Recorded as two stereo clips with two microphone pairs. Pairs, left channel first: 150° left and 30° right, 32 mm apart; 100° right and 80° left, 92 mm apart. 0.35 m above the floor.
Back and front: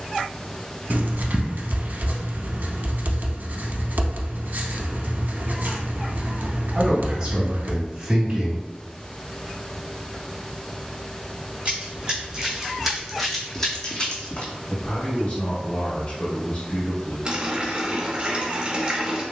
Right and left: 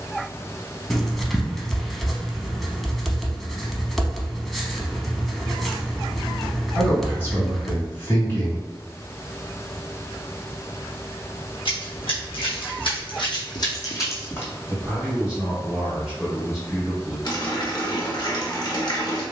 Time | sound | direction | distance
0.9 | writing | 10° right | 0.5 m
6.8 | a man speaking | 70° right | 1.2 m
11.7 | running footsteps | 85° right | 1.4 m
14.7 | a man speaking | 160° left | 1.1 m
17.2 | a running tap | 80° right | 0.8 m